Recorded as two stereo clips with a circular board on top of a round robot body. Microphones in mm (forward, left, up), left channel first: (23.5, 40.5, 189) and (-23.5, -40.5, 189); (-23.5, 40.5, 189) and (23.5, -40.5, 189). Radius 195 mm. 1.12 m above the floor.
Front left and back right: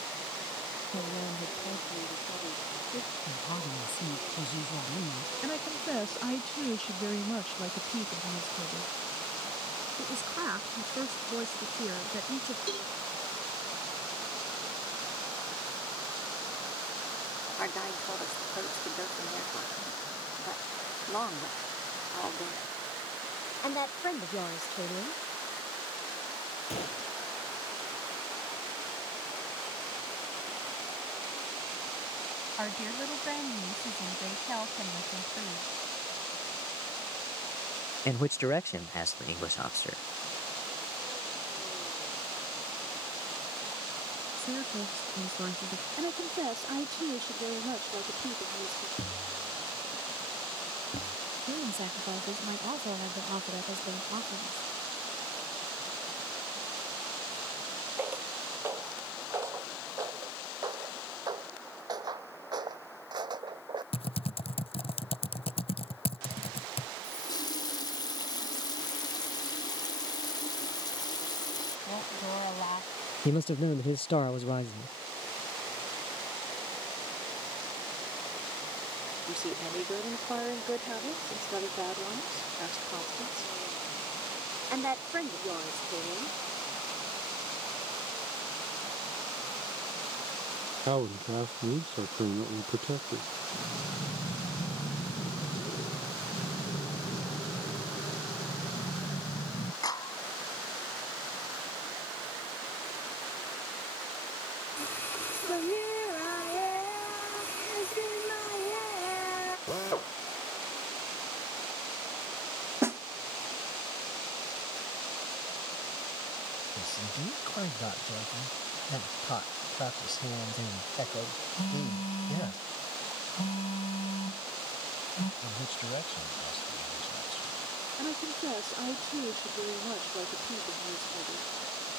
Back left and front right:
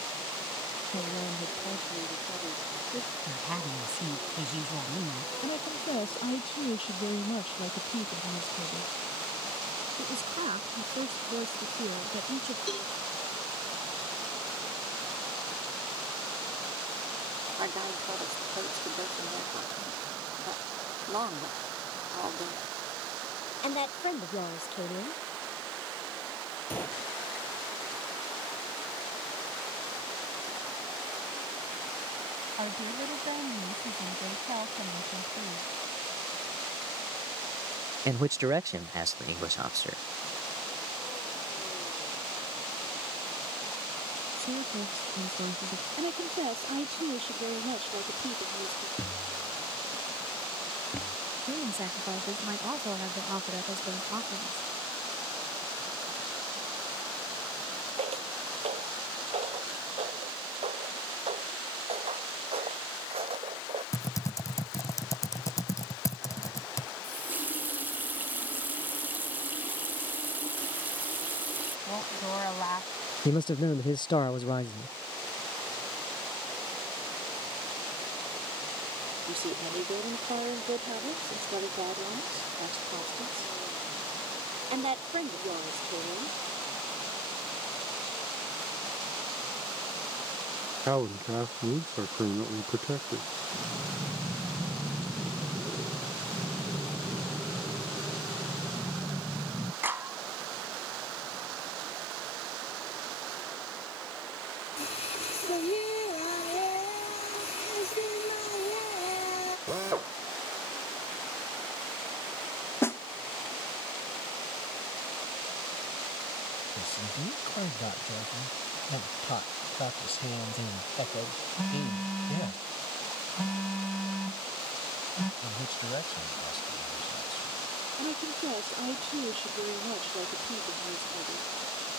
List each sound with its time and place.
0.9 s a woman speaking: 90° left; by 3.2 s 35° left
3.3 s a woman speaking: 20° left
5.4 s a woman speaking: 145° left
10.0 s a woman speaking: 60° right
12.7 s a cowbell: 155° right
17.6 s a woman speaking: 10° right
23.6 s a woman speaking: 115° left
26.7 s a gunshot: 50° left
32.6 s a woman speaking: 30° right
38.0 s a man speaking: 5° right
44.4 s a woman speaking: 55° right
46.0 s a woman speaking: 75° right
49.0 s a thud: 45° left
51.5 s a woman speaking: 120° right
58.0 s footsteps: 50° right; by 63.8 s 80° right
63.9 s typing on a keyboard: 65° left
67.0 s a running tap: 10° left
71.9 s a woman speaking: 60° left
73.2 s a man speaking: 80° left
79.3 s a woman speaking: 40° right
84.7 s a woman speaking: 55° right
90.9 s a man speaking: 120° right
93.5 s breathing: 20° left
99.8 s a clap: 10° left
104.8 s singing: 130° left
109.7 s a drill: straight ahead
112.8 s a snare drum: straight behind
116.8 s a man speaking: 105° left
121.6 s a phone buzzing: 40° left
125.4 s a man speaking: 80° left
128.0 s a woman speaking: 70° right